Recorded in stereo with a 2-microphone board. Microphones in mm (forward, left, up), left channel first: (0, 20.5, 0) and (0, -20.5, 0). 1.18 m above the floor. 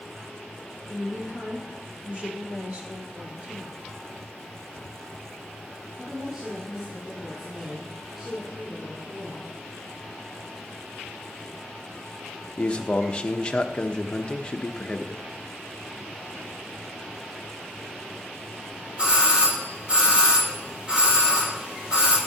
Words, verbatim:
Nihal użytkuje szkoły. Natomiast jest obecnie use of all machine shotguns in hunting should be prohibited.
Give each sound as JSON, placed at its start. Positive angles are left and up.
{"t": 0.9, "sound": "a woman speaking", "side_deg": -35, "distance_m": 2.5}
{"t": 6.0, "sound": "a woman speaking", "side_deg": -20, "distance_m": 4.5}
{"t": 12.6, "sound": "a man speaking", "side_deg": 25, "distance_m": 0.7}
{"t": 19.0, "sound": "a doorbell", "side_deg": -25, "distance_m": 2.5}